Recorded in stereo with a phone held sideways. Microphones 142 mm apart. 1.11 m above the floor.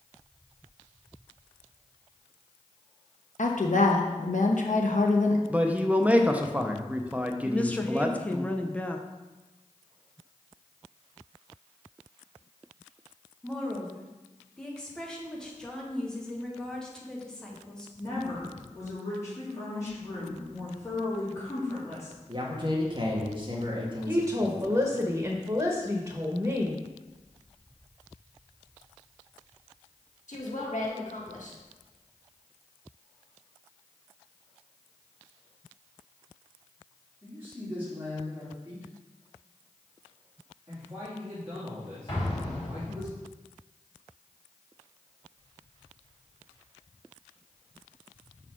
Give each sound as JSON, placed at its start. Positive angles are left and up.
{"t": 3.4, "sound": "a woman speaking", "side_deg": 70, "distance_m": 1.0}
{"t": 5.5, "sound": "a man speaking", "side_deg": -10, "distance_m": 0.6}
{"t": 7.4, "sound": "a woman speaking", "side_deg": 10, "distance_m": 0.6}
{"t": 13.4, "sound": "a woman speaking", "side_deg": 5, "distance_m": 1.3}
{"t": 18.0, "sound": "a woman speaking", "side_deg": 25, "distance_m": 3.0}
{"t": 22.3, "sound": "a man speaking", "side_deg": -40, "distance_m": 1.5}
{"t": 24.1, "sound": "a woman speaking", "side_deg": -30, "distance_m": 0.8}
{"t": 30.3, "sound": "a woman speaking", "side_deg": 70, "distance_m": 1.6}
{"t": 37.2, "sound": "a man speaking", "side_deg": -15, "distance_m": 3.0}
{"t": 40.7, "sound": "a man speaking", "side_deg": -30, "distance_m": 2.0}
{"t": 42.1, "sound": "an explosion", "side_deg": 35, "distance_m": 2.5}